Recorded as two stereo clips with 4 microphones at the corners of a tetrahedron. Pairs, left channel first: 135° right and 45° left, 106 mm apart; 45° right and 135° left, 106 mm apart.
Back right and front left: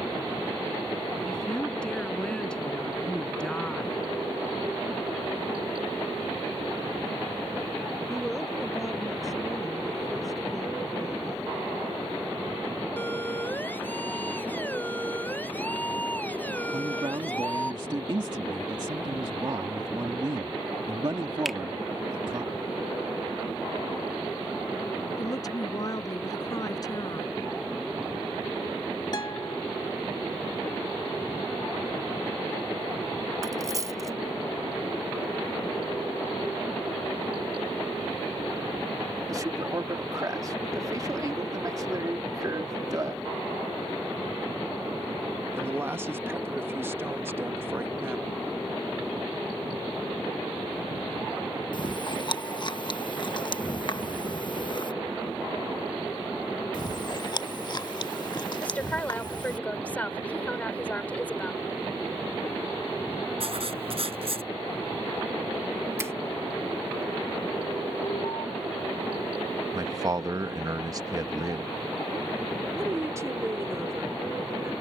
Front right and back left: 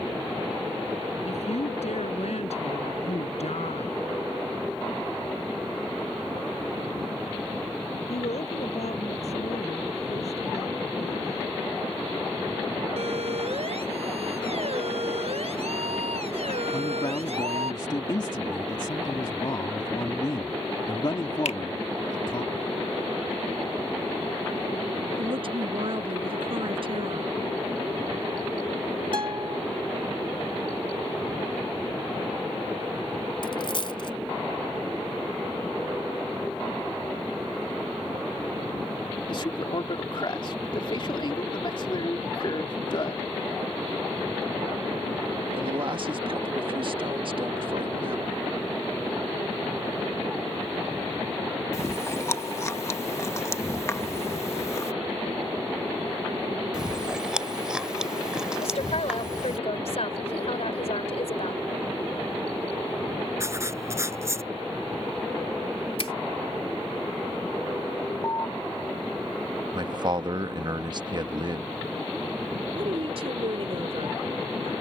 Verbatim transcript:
Instantly that something was wrong with one wheel, and running forward, he caught it. He looked at me wildly with a cry of terror. The superorbital crashed with the facial angle of the maxillary curve dud. The molasses pelted a few stones down the front mountain. Mister Carlyle preferred to go himself, and he held out his arm to Isabel. My father and Ernest had lived. What are you two leaning over?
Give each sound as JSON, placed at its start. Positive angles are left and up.
{"t": 1.2, "sound": "a woman speaking", "azimuth_deg": -55}
{"t": 8.1, "sound": "a woman speaking", "azimuth_deg": -45}
{"t": 13.0, "sound": "a siren", "azimuth_deg": 155}
{"t": 16.7, "sound": "a man speaking", "azimuth_deg": 0}
{"t": 21.4, "sound": "a finger snap", "azimuth_deg": -45}
{"t": 25.2, "sound": "a woman speaking", "azimuth_deg": 170}
{"t": 29.1, "sound": "a guitar", "azimuth_deg": 175}
{"t": 33.4, "sound": "a dropped coin", "azimuth_deg": -10}
{"t": 39.3, "sound": "a man speaking", "azimuth_deg": -10}
{"t": 45.5, "sound": "a woman speaking", "azimuth_deg": 110}
{"t": 51.7, "sound": "chewing", "azimuth_deg": -105}
{"t": 56.7, "sound": "chewing", "azimuth_deg": -145}
{"t": 58.6, "sound": "a woman speaking", "azimuth_deg": -60}
{"t": 63.4, "sound": "writing", "azimuth_deg": 70}
{"t": 66.0, "sound": "a finger snap", "azimuth_deg": -20}
{"t": 68.0, "sound": "an alarm", "azimuth_deg": -105}
{"t": 69.7, "sound": "a man speaking", "azimuth_deg": 95}
{"t": 72.7, "sound": "a woman speaking", "azimuth_deg": 105}